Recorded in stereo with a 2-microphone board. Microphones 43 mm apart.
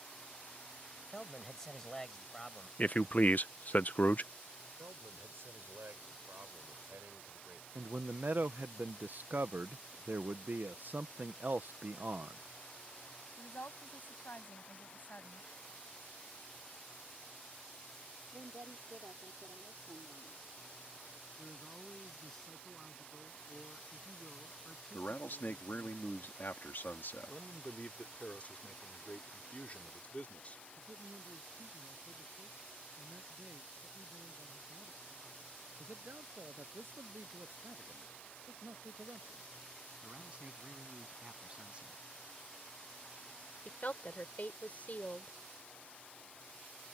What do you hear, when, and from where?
1.1 s a man speaking: 15° left (ahead or behind)
2.8 s a man speaking: 40° left (ahead or behind)
4.8 s a man speaking: 70° right (ahead or behind)
7.8 s a man speaking: 50° right (ahead or behind)
13.4 s a woman speaking: 50° left (ahead or behind)
18.3 s a woman speaking: 75° right (ahead or behind)
21.4 s a man speaking: 10° left (ahead or behind)
24.9 s a man speaking: 55° left (ahead or behind)
27.3 s a man speaking: 35° left (ahead or behind)
30.8 s a man speaking: 40° right (ahead or behind)
35.8 s a man speaking: 70° right (ahead or behind)
40.0 s a man speaking: 25° right (ahead or behind)
43.6 s a woman speaking: 40° left (ahead or behind)